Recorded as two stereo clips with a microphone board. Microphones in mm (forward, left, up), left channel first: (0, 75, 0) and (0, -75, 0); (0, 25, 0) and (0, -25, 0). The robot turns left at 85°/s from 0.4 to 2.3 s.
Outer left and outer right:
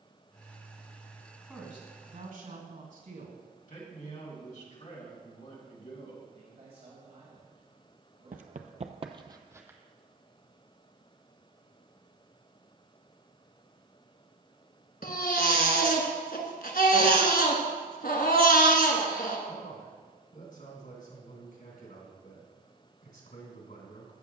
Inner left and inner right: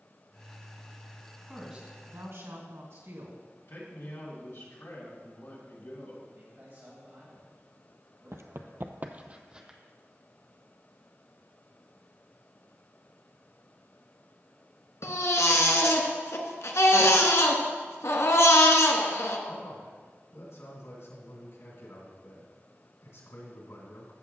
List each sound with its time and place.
1.4 s a woman speaking: straight ahead, 2.5 m; by 3.4 s 75° right, 2.5 m
3.7 s a man speaking: 55° left (ahead or behind), 2.5 m
6.3 s a man speaking: 50° right (ahead or behind), 2.5 m
8.3 s running footsteps: 65° right (ahead or behind), 0.7 m; by 9.8 s 15° right (ahead or behind), 1.0 m
15.0 s a baby crying: 85° left, 1.2 m
19.5 s a man speaking: 65° left (ahead or behind), 3 m